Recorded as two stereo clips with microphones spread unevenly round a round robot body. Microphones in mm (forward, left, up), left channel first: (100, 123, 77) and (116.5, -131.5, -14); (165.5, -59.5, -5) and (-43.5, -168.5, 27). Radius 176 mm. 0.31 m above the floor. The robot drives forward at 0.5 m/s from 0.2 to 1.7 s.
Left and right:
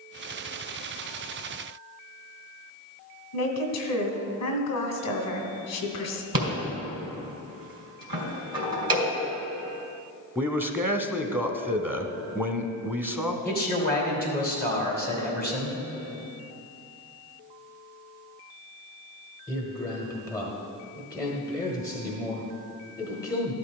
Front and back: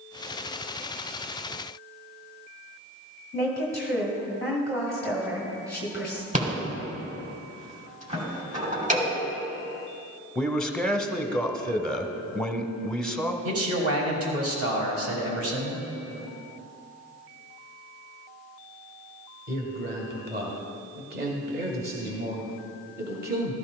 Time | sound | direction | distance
3.3 | a woman speaking | 125° left | 1.6 m
6.3 | a rattle | 90° right | 3 m
10.3 | a man speaking | 45° right | 1.0 m
13.4 | a man speaking | 170° right | 2 m
19.5 | a man speaking | 165° right | 1.1 m